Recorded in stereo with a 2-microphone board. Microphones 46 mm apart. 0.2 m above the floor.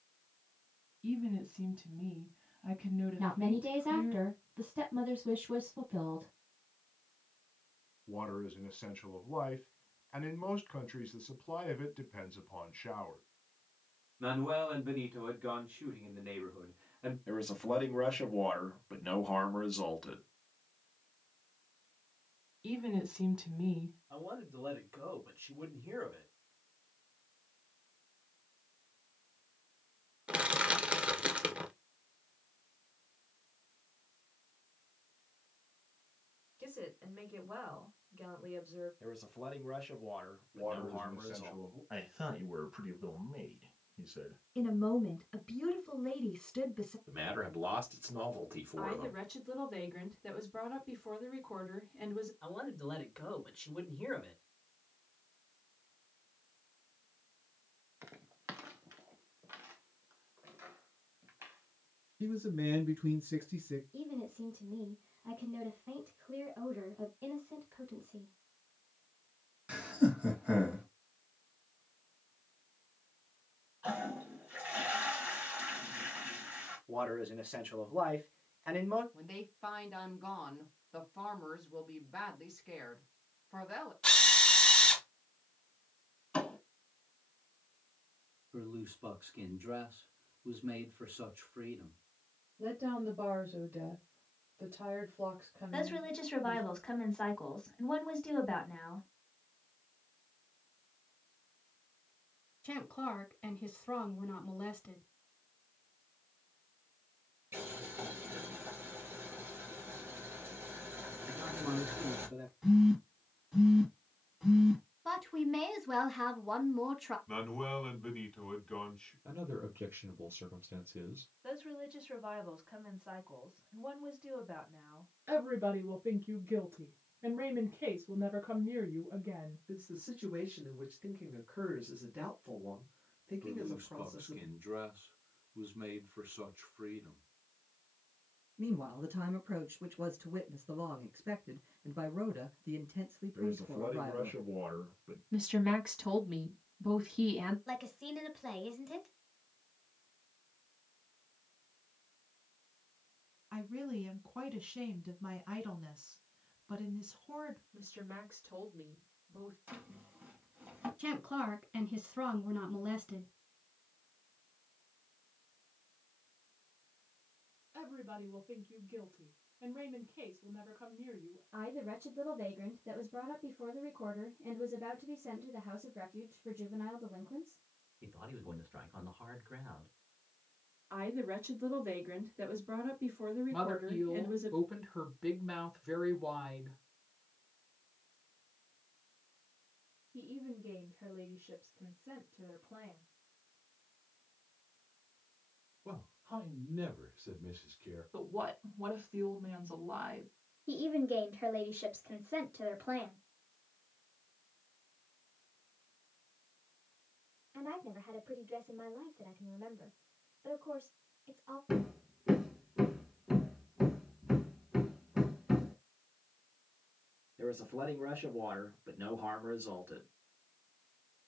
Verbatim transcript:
Even, it seemed to me, I could note a Not many faint, days clear... after, the stepmother's wish was fulfilled. Water is an essential of life, and in most countries the supply of it depends upon showers. Manuel and Benito had gone shooting in the neighborhood, and there was a flooding rush of water, but no harm resulted. Even, it seemed to me... I wanted to let it go, but she wouldn't hear of it. Kiss it and make it well, gallantly observed. There was a flooding rush of water, but water no harm resulted. I thought you were a pretty little maid, he said. In a moment, a beautiful lady stood beside... The matter had lost its novelty for I, them. I, the wretched little vagrant that was brought up before the recorder and was... I wanted to let it go, but she wouldn't hear of it. He was a man between sixty-six... Even, it seemed to me, I could note a faint, clear odor of innocent potency. Water is an essential of life, and in most... When they find I'm gone, the farmers will be badly scared, for they'll... Her loose buckskin dress was made for such freedom. Let down the bars, O death. The tired flocks come Those in. religious revivals come in cycles, and one was due about now. Champ Clark and his throng were not molested. But we may as well have one more try. Manuel and Benito had gone sh- Another objectionable circumstance is... Those religious revivals come in cycles, and one was due about now. Everybody will think you guilty, and Raymond Case will never come near you again. It's the situation in which thinking occurs is a doubtful one. Thinking is a process of... buckskin dress was made for such freedom. Meanwhile, the time approached which was to witness the long expected, and by Rhoda, the intensely prayed-for arrival. There was a flooding rush of water, but... Mister Max told me, both he and... Like a scene in a play, isn't it? I really am quite ashamed of my idleness, but in this horrid... Mister Max told me, both... Champ Clark and his throng were not molested. Everybody will think you guilty, and Raymond Case will never come near you. I, the wretched little vagrant that was brought up before the recorder and was about to be sent to the House of Refuge for juvenile delinquents. He thought he was going to strike on the hard ground. I, the wretched little vagrant that was brought up before the recorder Mother Eel and was a- opened her big mouth very wide. He even gained her ladyship's consent to their plan. Well, I never, said Missus Care. But what? What if the old man's alive? He even gained her ladyship's consent to their plan. And I've never had a pretty dress in my life that I can remember. But of course, it's all... There was a flooding rush of water, but no harm resulted.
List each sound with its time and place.
1.0 s a woman speaking: 30° right (ahead or behind), 2.0 m
3.2 s a woman speaking: 40° right (ahead or behind), 1.8 m
8.1 s a man speaking: 30° left (ahead or behind), 1.2 m
14.2 s a man speaking: 45° right (ahead or behind), 2 m
17.3 s a man speaking: 5° left (ahead or behind), 1.4 m
22.6 s a woman speaking: 20° right (ahead or behind), 1.2 m
24.1 s a man speaking: 70° right (ahead or behind), 5 m
30.3 s crushing: 30° right (ahead or behind), 0.6 m
36.6 s a woman speaking: 45° right (ahead or behind), 2.5 m
39.0 s a man speaking: centre (ahead or behind), 1.1 m
40.5 s a man speaking: 65° right (ahead or behind), 3.5 m
41.9 s a man speaking: 15° right (ahead or behind), 1.3 m
44.5 s a woman speaking: 15° left (ahead or behind), 2.0 m
47.1 s a man speaking: 55° right (ahead or behind), 1.9 m
48.8 s a woman speaking: centre (ahead or behind), 1.8 m
52.4 s a man speaking: 5° left (ahead or behind), 2 m
58.0 s footsteps: 65° right (ahead or behind), 0.6 m; by 62.1 s 70° right (ahead or behind), 3.5 m
62.2 s a man speaking: 55° right (ahead or behind), 2 m
63.9 s a woman speaking: 55° right (ahead or behind), 2.5 m
69.7 s laughter: 30° right (ahead or behind), 2.0 m
73.8 s a toilet flushing: 45° right (ahead or behind), 2 m
76.9 s a man speaking: 35° right (ahead or behind), 1.5 m
79.1 s a woman speaking: 5° right (ahead or behind), 1.3 m
84.0 s a drill: 15° left (ahead or behind), 2 m
86.3 s a thud: 20° left (ahead or behind), 1.8 m
88.5 s a man speaking: 55° right (ahead or behind), 2.5 m
92.6 s a woman speaking: 75° right (ahead or behind), 3.5 m
95.7 s a woman speaking: 20° left (ahead or behind), 1.5 m
102.6 s a woman speaking: 30° left (ahead or behind), 1.1 m
107.5 s boiling: 70° right (ahead or behind), 3 m
111.3 s a man speaking: 55° right (ahead or behind), 2 m
112.6 s a phone buzzing: 5° right (ahead or behind), 1.6 m
115.0 s a woman speaking: 5° right (ahead or behind), 1.1 m
117.3 s a man speaking: 10° left (ahead or behind), 2 m
119.2 s a man speaking: 60° right (ahead or behind), 4 m
121.4 s a woman speaking: 20° right (ahead or behind), 1.3 m
125.3 s a woman speaking: 60° right (ahead or behind), 3.5 m
129.7 s a man speaking: 40° right (ahead or behind), 2 m
133.4 s a man speaking: 55° right (ahead or behind), 1.7 m
138.6 s a woman speaking: 60° right (ahead or behind), 3 m
143.3 s a man speaking: 60° right (ahead or behind), 2.5 m
145.3 s a woman speaking: 20° right (ahead or behind), 1.5 m
147.7 s a woman speaking: 5° right (ahead or behind), 1.2 m
153.5 s a woman speaking: 20° right (ahead or behind), 1.4 m
157.7 s a woman speaking: 80° right, 5 m
159.7 s a drawer: 45° right (ahead or behind), 1.3 m
161.0 s a woman speaking: 30° right (ahead or behind), 2 m
167.7 s a woman speaking: 70° right (ahead or behind), 3.5 m
171.5 s a woman speaking: 60° right (ahead or behind), 3.5 m
178.0 s a man speaking: 50° right (ahead or behind), 3 m
180.9 s a woman speaking: 65° right (ahead or behind), 2.5 m
183.5 s a woman speaking: 10° right (ahead or behind), 1.0 m
190.1 s a woman speaking: 65° right (ahead or behind), 4 m
195.8 s a man speaking: 60° right (ahead or behind), 3 m
198.1 s a woman speaking: 50° right (ahead or behind), 2.5 m
200.7 s a woman speaking: 60° right (ahead or behind), 3 m
207.5 s a woman speaking: 75° right (ahead or behind), 4.5 m
211.7 s hammering: 10° right (ahead or behind), 0.8 m
217.4 s a man speaking: 65° right (ahead or behind), 3.5 m